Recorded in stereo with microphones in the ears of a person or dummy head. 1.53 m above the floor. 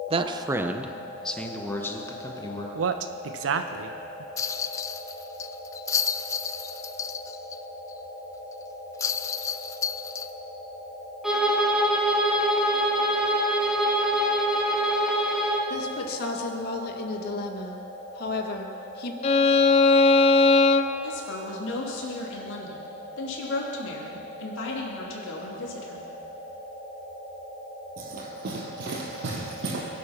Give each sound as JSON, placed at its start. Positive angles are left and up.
{"t": 0.1, "sound": "a man speaking", "side_deg": -25, "distance_m": 1.0}
{"t": 2.8, "sound": "a man speaking", "side_deg": -75, "distance_m": 1.0}
{"t": 4.4, "sound": "a rattle", "side_deg": 25, "distance_m": 0.6}
{"t": 11.2, "sound": "a violin", "side_deg": 5, "distance_m": 2.5}
{"t": 15.7, "sound": "a woman speaking", "side_deg": 65, "distance_m": 1.8}
{"t": 19.2, "sound": "a violin", "side_deg": 45, "distance_m": 0.8}
{"t": 21.0, "sound": "a woman speaking", "side_deg": 85, "distance_m": 3.0}
{"t": 28.0, "sound": "running footsteps", "side_deg": -40, "distance_m": 2.5}